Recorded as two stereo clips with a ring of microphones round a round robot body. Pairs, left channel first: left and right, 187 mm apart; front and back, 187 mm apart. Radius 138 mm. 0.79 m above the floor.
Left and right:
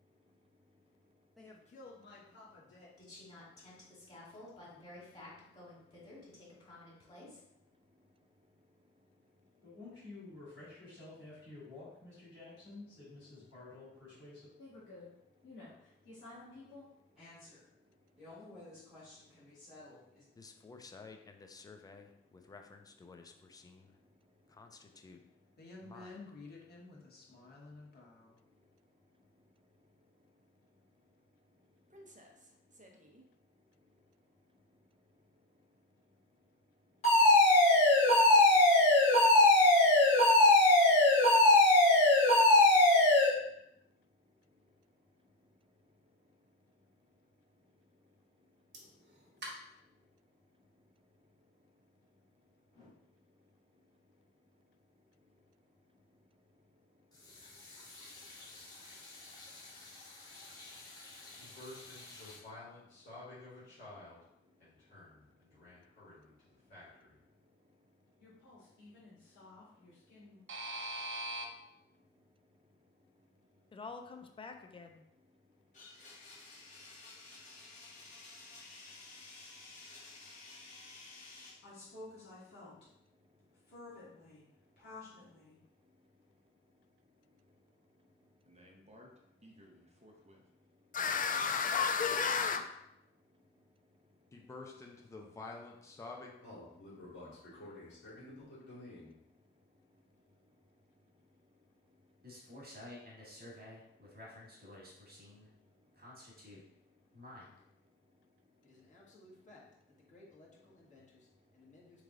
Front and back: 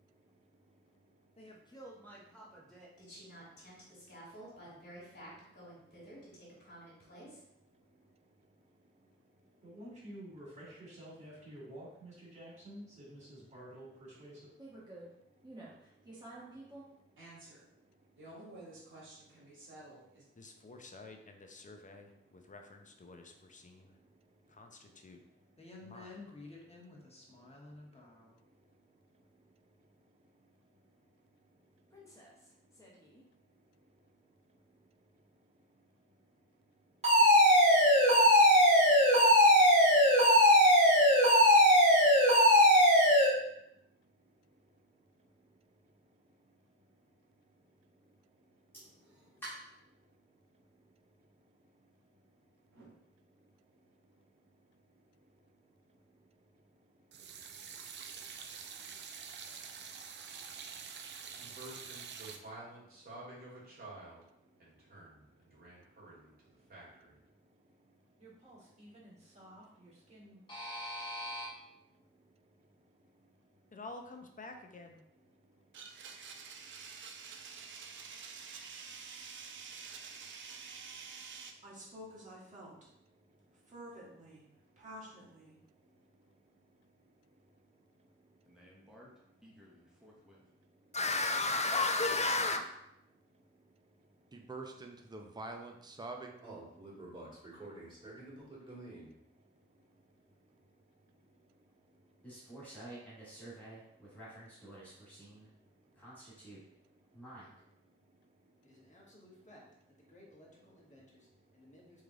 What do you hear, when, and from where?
1.4 s a man speaking: 5° right, 0.5 m; by 2.9 s 90° left, 1.6 m
3.0 s a woman speaking: 30° left, 2.0 m
9.6 s a man speaking: 125° left, 2.5 m
14.6 s a woman speaking: 110° left, 1.3 m
17.2 s a woman speaking: straight behind, 1.9 m
20.4 s a man speaking: 25° left, 0.6 m
25.6 s a woman speaking: 55° left, 1.3 m
31.9 s a woman speaking: 70° right, 0.8 m
37.0 s a fire alarm: 135° left, 2.5 m
48.7 s a pop: 80° right, 0.9 m
52.7 s a whoosh: 165° left, 1.8 m
57.1 s a running tap: 160° left, 0.5 m
61.4 s a man speaking: 145° left, 2 m
68.2 s a woman speaking: 125° left, 2 m
70.5 s a buzzer: 75° right, 0.6 m
73.7 s a woman speaking: 30° left, 0.6 m
75.7 s a blender: 155° left, 0.5 m
81.6 s a woman speaking: 130° left, 1.9 m
88.5 s a man speaking: 95° right, 0.8 m
90.9 s a scream: 50° left, 0.5 m
94.3 s a man speaking: 145° left, 0.5 m
96.4 s a man speaking: 115° left, 2.5 m
102.2 s a man speaking: 80° right, 1.4 m
108.6 s a man speaking: 45° left, 1.5 m